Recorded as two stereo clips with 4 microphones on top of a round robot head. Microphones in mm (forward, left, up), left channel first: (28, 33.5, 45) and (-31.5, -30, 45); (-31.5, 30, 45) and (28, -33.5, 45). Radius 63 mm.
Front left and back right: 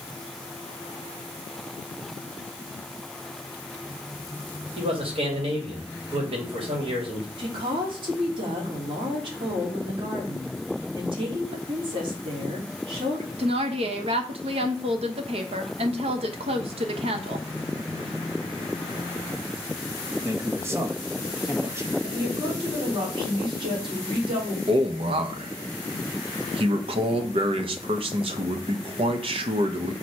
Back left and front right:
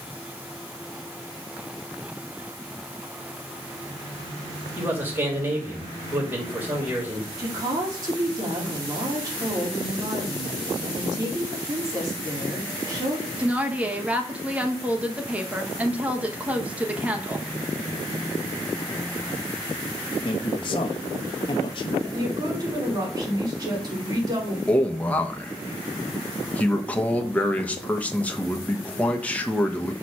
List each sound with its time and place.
4.8 s a man speaking: 115° right, 3.5 m
7.4 s a woman speaking: 100° right, 2.5 m
13.4 s a woman speaking: 125° right, 1.3 m
20.2 s a man speaking: 165° left, 1.3 m
22.0 s a woman speaking: 95° right, 3.5 m
24.7 s a man speaking: 150° right, 1.2 m